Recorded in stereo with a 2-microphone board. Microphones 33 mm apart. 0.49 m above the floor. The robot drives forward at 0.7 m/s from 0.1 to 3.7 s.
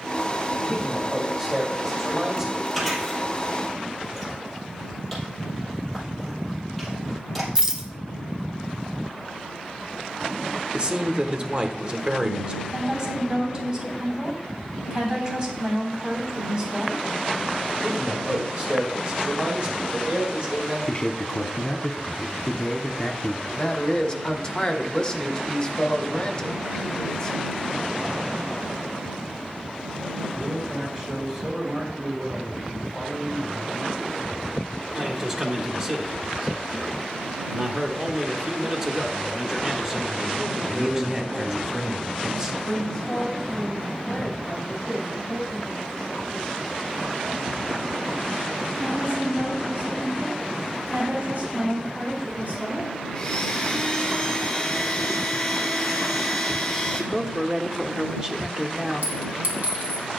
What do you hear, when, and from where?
0.7 s a man speaking: 10° right (ahead or behind), 3 m; by 2.6 s 15° right (ahead or behind), 1.5 m
2.7 s chewing: centre (ahead or behind), 4.5 m
7.5 s a rattle: 20° right (ahead or behind), 1.2 m
10.7 s a man speaking: 35° right (ahead or behind), 1.0 m
12.7 s a woman speaking: 20° right (ahead or behind), 3 m
17.8 s a man speaking: 30° right (ahead or behind), 4.5 m
20.9 s a man speaking: 25° left (ahead or behind), 0.7 m
23.5 s a man speaking: 25° left (ahead or behind), 1.2 m
30.4 s a man speaking: 15° right (ahead or behind), 4 m
35.0 s a man speaking: 15° right (ahead or behind), 1.4 m
40.7 s a man speaking: 25° right (ahead or behind), 1.2 m
42.6 s a woman speaking: 20° left (ahead or behind), 2 m
48.8 s a woman speaking: 65° right (ahead or behind), 4.5 m
53.1 s a blender: 25° left (ahead or behind), 1.4 m
57.1 s a woman speaking: 20° right (ahead or behind), 0.9 m
59.0 s a clink: 65° right (ahead or behind), 2.5 m